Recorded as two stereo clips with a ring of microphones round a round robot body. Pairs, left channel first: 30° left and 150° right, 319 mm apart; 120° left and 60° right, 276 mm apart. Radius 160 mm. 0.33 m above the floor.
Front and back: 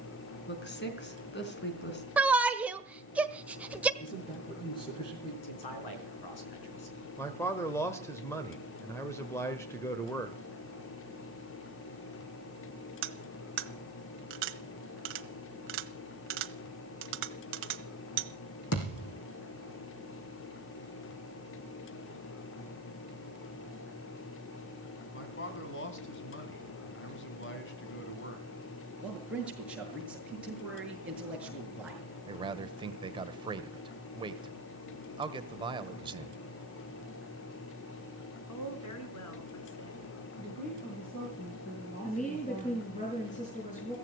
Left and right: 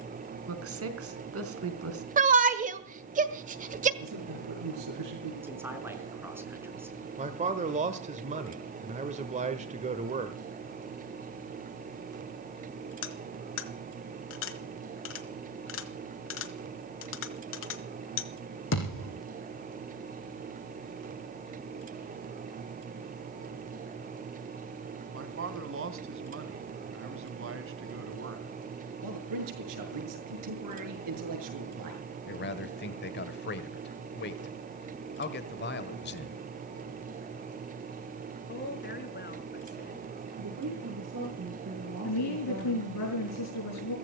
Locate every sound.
0.5 s a woman speaking: 25° right, 3 m
2.2 s a shout: 70° right, 1.4 m
4.0 s a man speaking: 45° right, 5.5 m
5.4 s a man speaking: 20° left, 4.5 m
7.2 s a man speaking: 40° right, 1.4 m
13.0 s cutlery clinking: 165° left, 1.2 m
18.7 s a thud: 75° left, 6 m
25.1 s a man speaking: 20° right, 2 m
29.0 s a man speaking: 65° right, 6.5 m
32.3 s a man speaking: 145° left, 1.4 m
38.5 s a woman speaking: 70° left, 3 m
40.4 s a woman speaking: 35° right, 7.5 m
42.0 s a woman speaking: 100° left, 5 m